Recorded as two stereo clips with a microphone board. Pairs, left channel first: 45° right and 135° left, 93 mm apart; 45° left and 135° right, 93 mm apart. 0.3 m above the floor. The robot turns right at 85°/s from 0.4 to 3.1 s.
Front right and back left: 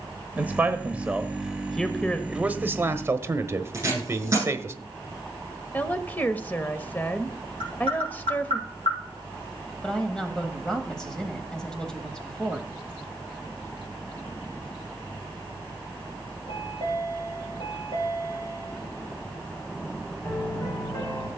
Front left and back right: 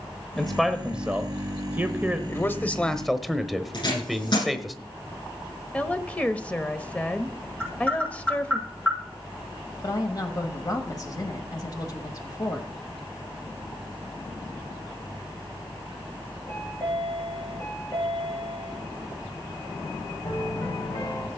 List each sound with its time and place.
0.4 s a man speaking: 120° left, 0.9 m; by 2.2 s 85° right, 0.9 m
2.3 s a man speaking: 65° left, 1.0 m; by 4.7 s 135° left, 1.0 m
3.7 s tape being pulled: 75° left, 7.5 m
5.7 s a woman speaking: 10° right, 1.0 m
7.6 s tapping: 30° right, 5.5 m
9.8 s a woman speaking: 35° left, 1.5 m
16.5 s a chime: 25° right, 4.5 m
20.2 s a piano: 15° left, 7.5 m